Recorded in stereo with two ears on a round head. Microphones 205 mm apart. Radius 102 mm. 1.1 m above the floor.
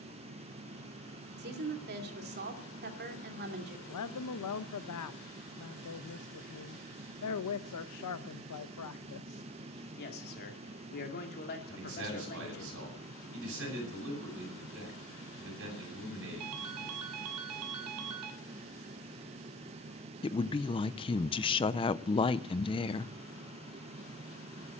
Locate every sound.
1.4 s a woman speaking: 45° right (ahead or behind), 2.5 m
3.9 s a woman speaking: 80° left, 0.8 m
10.0 s a man speaking: 45° left (ahead or behind), 3 m
11.7 s a man speaking: 55° right (ahead or behind), 8.5 m
16.4 s a ringtone: 75° right (ahead or behind), 1.9 m
20.2 s a woman speaking: 20° left (ahead or behind), 0.5 m